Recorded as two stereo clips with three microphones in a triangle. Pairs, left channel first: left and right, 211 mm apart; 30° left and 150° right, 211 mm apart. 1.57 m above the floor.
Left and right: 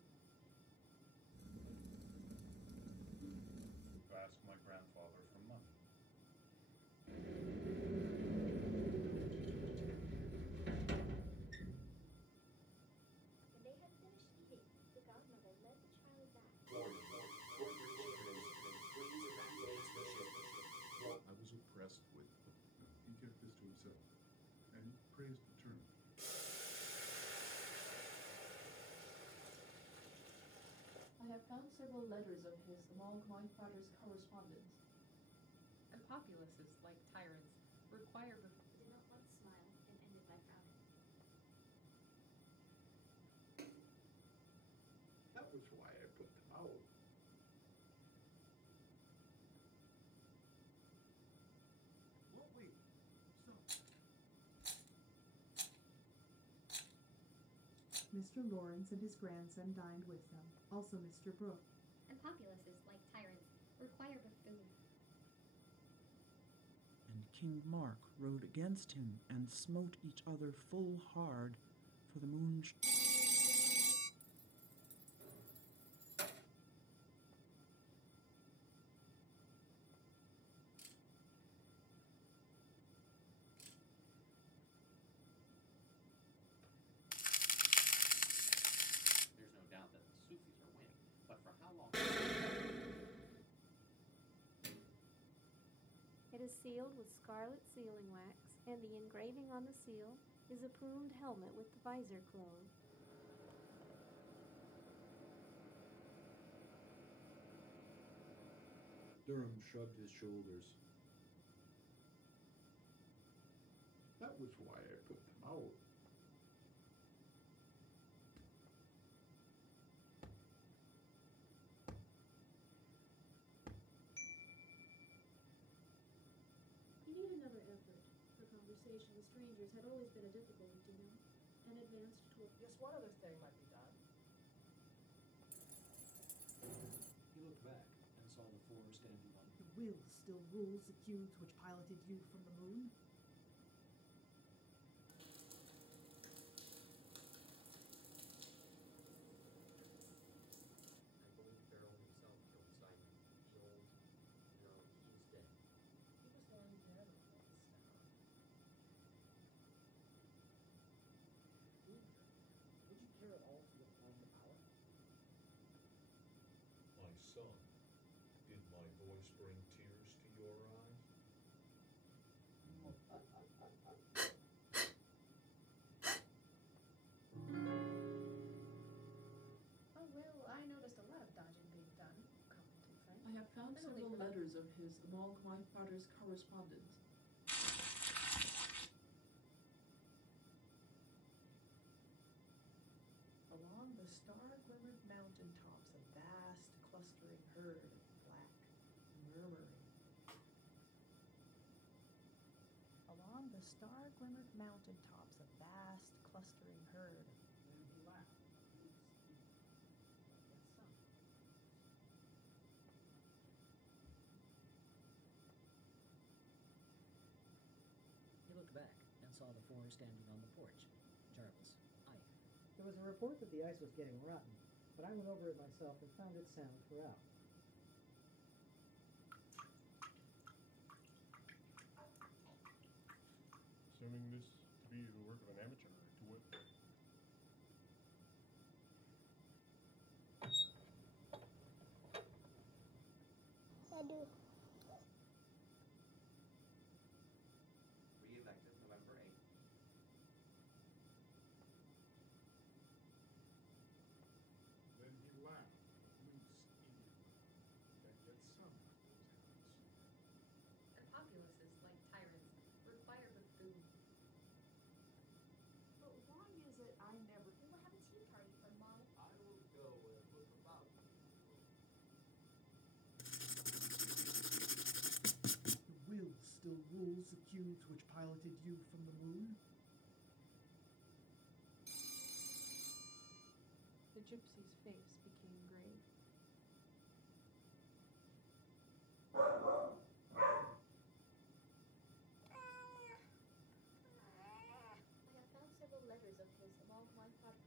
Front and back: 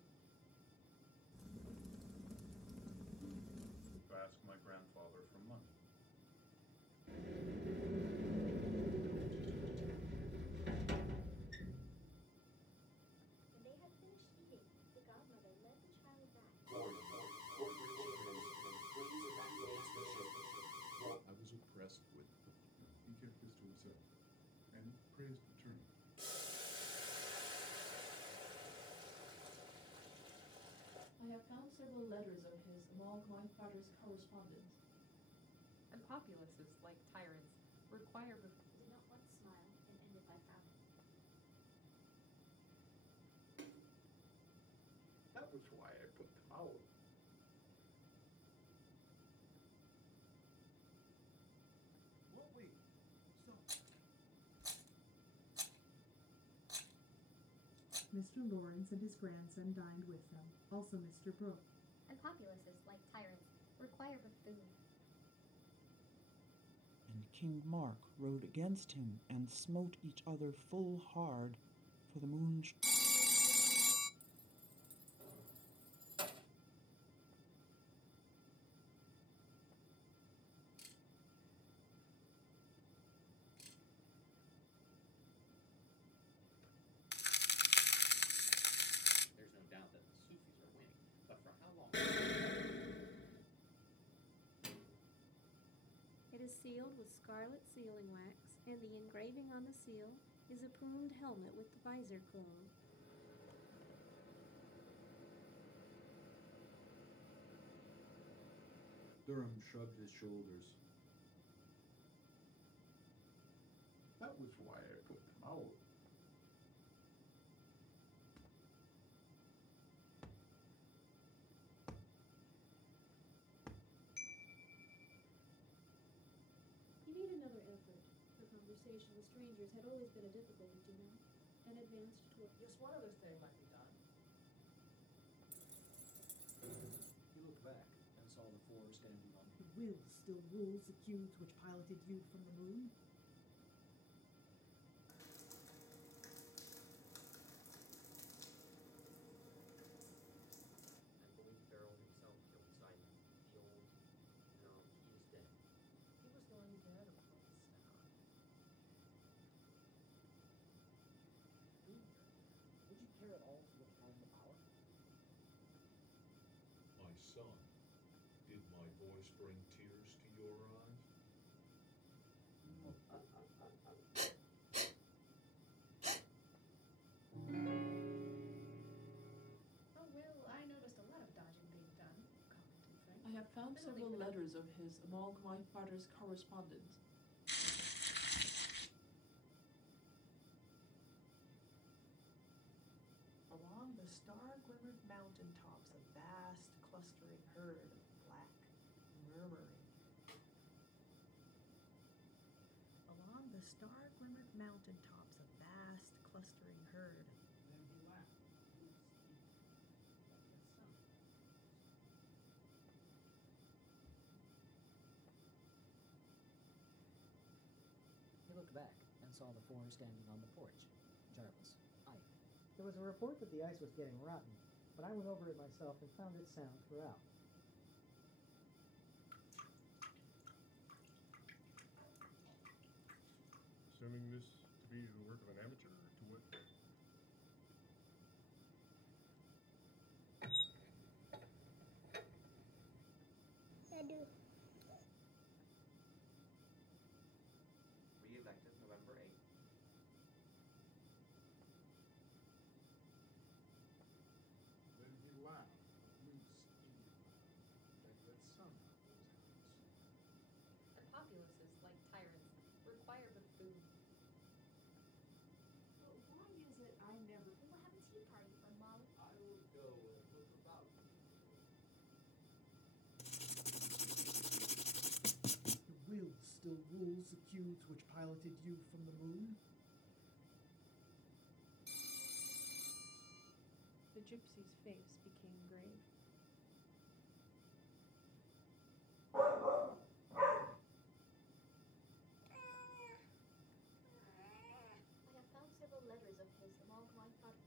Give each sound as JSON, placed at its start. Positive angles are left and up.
{"t": 1.3, "sound": "a crack", "azimuth_deg": -60, "distance_m": 1.4}
{"t": 4.1, "sound": "a man speaking", "azimuth_deg": -50, "distance_m": 7.5}
{"t": 7.1, "sound": "a sliding door", "azimuth_deg": -115, "distance_m": 2.5}
{"t": 13.5, "sound": "a woman speaking", "azimuth_deg": -30, "distance_m": 5.0}
{"t": 16.7, "sound": "an alarm", "azimuth_deg": -80, "distance_m": 4.5}
{"t": 21.2, "sound": "a man speaking", "azimuth_deg": -105, "distance_m": 1.3}
{"t": 22.8, "sound": "a man speaking", "azimuth_deg": -110, "distance_m": 3.0}
{"t": 26.2, "sound": "boiling", "azimuth_deg": -85, "distance_m": 3.0}
{"t": 31.2, "sound": "a woman speaking", "azimuth_deg": -20, "distance_m": 4.0}
{"t": 35.9, "sound": "a woman speaking", "azimuth_deg": -70, "distance_m": 2.5}
{"t": 38.7, "sound": "a woman speaking", "azimuth_deg": -75, "distance_m": 5.5}
{"t": 43.6, "sound": "a splash", "azimuth_deg": -130, "distance_m": 0.9}
{"t": 45.3, "sound": "a man speaking", "azimuth_deg": -65, "distance_m": 6.0}
{"t": 52.3, "sound": "a man speaking", "azimuth_deg": -115, "distance_m": 2.5}
{"t": 53.7, "sound": "a rattle", "azimuth_deg": -80, "distance_m": 2.5}
{"t": 58.1, "sound": "a woman speaking", "azimuth_deg": 5, "distance_m": 2.0}
{"t": 62.1, "sound": "a woman speaking", "azimuth_deg": -45, "distance_m": 3.0}
{"t": 67.1, "sound": "a woman speaking", "azimuth_deg": -90, "distance_m": 0.6}
{"t": 72.8, "sound": "a phone ringing", "azimuth_deg": -60, "distance_m": 0.6}
{"t": 74.2, "sound": "keys jangling", "azimuth_deg": -85, "distance_m": 1.0}
{"t": 80.8, "sound": "a camera shutter", "azimuth_deg": -10, "distance_m": 5.0}
{"t": 87.1, "sound": "a crack", "azimuth_deg": 50, "distance_m": 0.5}
{"t": 89.4, "sound": "a man speaking", "azimuth_deg": -5, "distance_m": 4.0}
{"t": 91.9, "sound": "an explosion", "azimuth_deg": 0, "distance_m": 0.8}
{"t": 94.6, "sound": "a microwave", "azimuth_deg": -65, "distance_m": 1.2}
{"t": 96.3, "sound": "a woman speaking", "azimuth_deg": -10, "distance_m": 1.0}
{"t": 102.8, "sound": "a microwave", "azimuth_deg": -10, "distance_m": 2.0}
{"t": 109.3, "sound": "a man speaking", "azimuth_deg": -45, "distance_m": 3.0}
{"t": 114.2, "sound": "a man speaking", "azimuth_deg": -40, "distance_m": 3.0}
{"t": 118.4, "sound": "a thud", "azimuth_deg": -55, "distance_m": 1.5}
{"t": 124.2, "sound": "a chime", "azimuth_deg": 15, "distance_m": 1.5}
{"t": 127.1, "sound": "a woman speaking", "azimuth_deg": -105, "distance_m": 4.5}
{"t": 132.6, "sound": "a woman speaking", "azimuth_deg": -30, "distance_m": 4.5}
{"t": 135.5, "sound": "keys jangling", "azimuth_deg": -130, "distance_m": 1.1}
{"t": 137.3, "sound": "a man speaking", "azimuth_deg": -40, "distance_m": 3.5}
{"t": 139.6, "sound": "a man speaking", "azimuth_deg": 0, "distance_m": 2.0}
{"t": 145.1, "sound": "dripping", "azimuth_deg": -40, "distance_m": 1.1}
{"t": 151.2, "sound": "a man speaking", "azimuth_deg": -65, "distance_m": 6.5}
{"t": 156.2, "sound": "a woman speaking", "azimuth_deg": -60, "distance_m": 7.5}
{"t": 161.9, "sound": "a man speaking", "azimuth_deg": -75, "distance_m": 2.5}
{"t": 167.0, "sound": "a man speaking", "azimuth_deg": -15, "distance_m": 6.0}
{"t": 172.6, "sound": "laughter", "azimuth_deg": -55, "distance_m": 7.0}
{"t": 174.2, "sound": "breathing", "azimuth_deg": -165, "distance_m": 1.3}
{"t": 177.3, "sound": "a piano", "azimuth_deg": -100, "distance_m": 1.4}
{"t": 179.9, "sound": "a woman speaking", "azimuth_deg": -20, "distance_m": 3.5}
{"t": 183.2, "sound": "a woman speaking", "azimuth_deg": -65, "distance_m": 3.5}
{"t": 187.5, "sound": "crumpling", "azimuth_deg": 10, "distance_m": 1.5}
{"t": 193.5, "sound": "a woman speaking", "azimuth_deg": -60, "distance_m": 4.5}
{"t": 200.3, "sound": "a snare drum", "azimuth_deg": -15, "distance_m": 3.5}
{"t": 203.1, "sound": "a woman speaking", "azimuth_deg": 20, "distance_m": 0.9}
{"t": 207.6, "sound": "a man speaking", "azimuth_deg": -20, "distance_m": 4.0}
{"t": 214.1, "sound": "a splash", "azimuth_deg": -90, "distance_m": 3.0}
{"t": 218.5, "sound": "a man speaking", "azimuth_deg": -80, "distance_m": 1.3}
{"t": 222.8, "sound": "a man speaking", "azimuth_deg": -45, "distance_m": 0.9}
{"t": 229.3, "sound": "a running tap", "azimuth_deg": -10, "distance_m": 3.5}
{"t": 233.9, "sound": "a man speaking", "azimuth_deg": 25, "distance_m": 0.9}
{"t": 236.5, "sound": "a piano", "azimuth_deg": -10, "distance_m": 4.0}
{"t": 240.4, "sound": "a squeak", "azimuth_deg": -145, "distance_m": 0.7}
{"t": 243.7, "sound": "a child speaking", "azimuth_deg": -155, "distance_m": 0.5}
{"t": 248.2, "sound": "a man speaking", "azimuth_deg": -70, "distance_m": 5.0}
{"t": 254.9, "sound": "a man speaking", "azimuth_deg": -80, "distance_m": 4.0}
{"t": 260.9, "sound": "a woman speaking", "azimuth_deg": -95, "distance_m": 4.5}
{"t": 266.0, "sound": "a woman speaking", "azimuth_deg": -15, "distance_m": 5.5}
{"t": 267.6, "sound": "a woman speaking", "azimuth_deg": -50, "distance_m": 7.0}
{"t": 269.2, "sound": "a man speaking", "azimuth_deg": -20, "distance_m": 6.0}
{"t": 273.2, "sound": "writing", "azimuth_deg": 85, "distance_m": 0.5}
{"t": 275.9, "sound": "a man speaking", "azimuth_deg": -115, "distance_m": 1.6}
{"t": 281.9, "sound": "a phone ringing", "azimuth_deg": -120, "distance_m": 1.9}
{"t": 284.1, "sound": "a woman speaking", "azimuth_deg": -25, "distance_m": 1.5}
{"t": 289.3, "sound": "a shout", "azimuth_deg": -70, "distance_m": 2.0}
{"t": 292.4, "sound": "a cat meowing", "azimuth_deg": 0, "distance_m": 1.5}
{"t": 295.3, "sound": "a woman speaking", "azimuth_deg": -55, "distance_m": 6.5}